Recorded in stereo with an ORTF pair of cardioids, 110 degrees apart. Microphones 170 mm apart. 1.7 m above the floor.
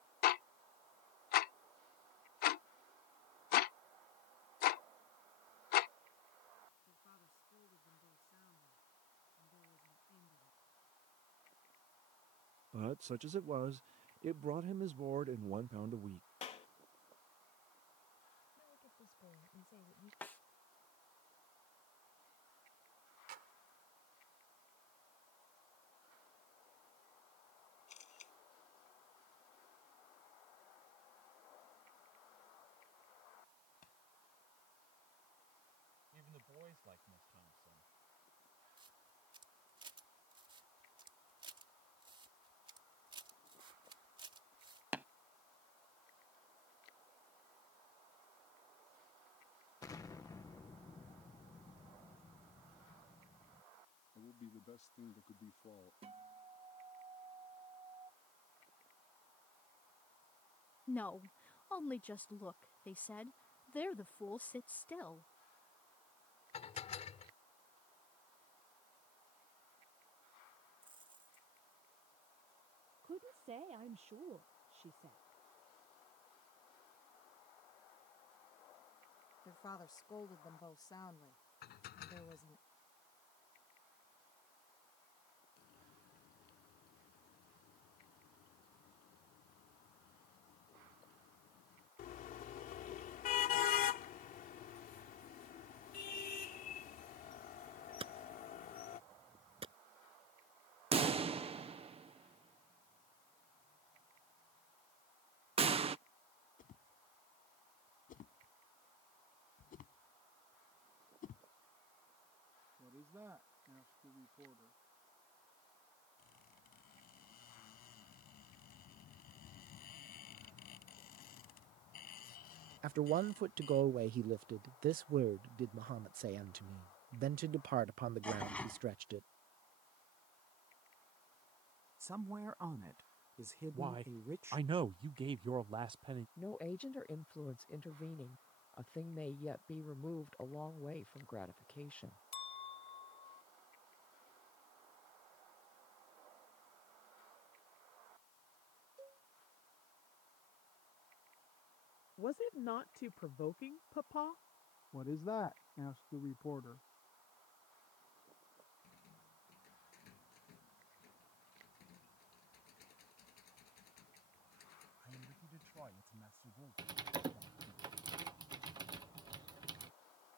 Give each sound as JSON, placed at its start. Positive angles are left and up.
{"t": 0.2, "sound": "ticking", "azimuth_deg": 65}
{"t": 6.9, "sound": "a woman speaking", "azimuth_deg": 65}
{"t": 12.7, "sound": "a man speaking", "azimuth_deg": -45}
{"t": 16.4, "sound": "a clap", "azimuth_deg": 40}
{"t": 18.6, "sound": "a woman speaking", "azimuth_deg": 65}
{"t": 20.2, "sound": "a snare drum", "azimuth_deg": 10}
{"t": 23.3, "sound": "a clap", "azimuth_deg": -65}
{"t": 27.9, "sound": "a camera shutter", "azimuth_deg": 45}
{"t": 33.8, "sound": "a pop", "azimuth_deg": 50}
{"t": 36.1, "sound": "a woman speaking", "azimuth_deg": -55}
{"t": 38.8, "sound": "a camera shutter", "azimuth_deg": -30}
{"t": 44.9, "sound": "tapping", "azimuth_deg": -10}
{"t": 49.8, "sound": "an explosion", "azimuth_deg": 20}
{"t": 54.1, "sound": "a man speaking", "azimuth_deg": 40}
{"t": 56.0, "sound": "a guitar", "azimuth_deg": -35}
{"t": 60.9, "sound": "a woman speaking", "azimuth_deg": 10}
{"t": 66.5, "sound": "dishes clattering", "azimuth_deg": 40}
{"t": 70.8, "sound": "a dropped coin", "azimuth_deg": -30}
{"t": 73.0, "sound": "a woman speaking", "azimuth_deg": -40}
{"t": 79.5, "sound": "a woman speaking", "azimuth_deg": 25}
{"t": 81.6, "sound": "dishes clattering", "azimuth_deg": 70}
{"t": 85.6, "sound": "frying", "azimuth_deg": 70}
{"t": 92.0, "sound": "a car horn", "azimuth_deg": 60}
{"t": 98.0, "sound": "hammering", "azimuth_deg": -30}
{"t": 100.9, "sound": "a pop", "azimuth_deg": -35}
{"t": 106.6, "sound": "a whoosh", "azimuth_deg": 50}
{"t": 112.8, "sound": "a man speaking", "azimuth_deg": -15}
{"t": 116.2, "sound": "a squeak", "azimuth_deg": 60}
{"t": 122.8, "sound": "a man speaking", "azimuth_deg": -60}
{"t": 128.2, "sound": "tearing paper", "azimuth_deg": 10}
{"t": 132.0, "sound": "a woman speaking", "azimuth_deg": -15}
{"t": 133.7, "sound": "a man speaking", "azimuth_deg": -30}
{"t": 136.4, "sound": "a woman speaking", "azimuth_deg": 10}
{"t": 142.3, "sound": "a clink", "azimuth_deg": 35}
{"t": 149.0, "sound": "a cowbell", "azimuth_deg": -25}
{"t": 152.2, "sound": "a woman speaking", "azimuth_deg": 70}
{"t": 154.9, "sound": "a man speaking", "azimuth_deg": 25}
{"t": 158.8, "sound": "a rattle", "azimuth_deg": 65}
{"t": 165.0, "sound": "a man speaking", "azimuth_deg": -15}
{"t": 166.8, "sound": "typing on a keyboard", "azimuth_deg": -25}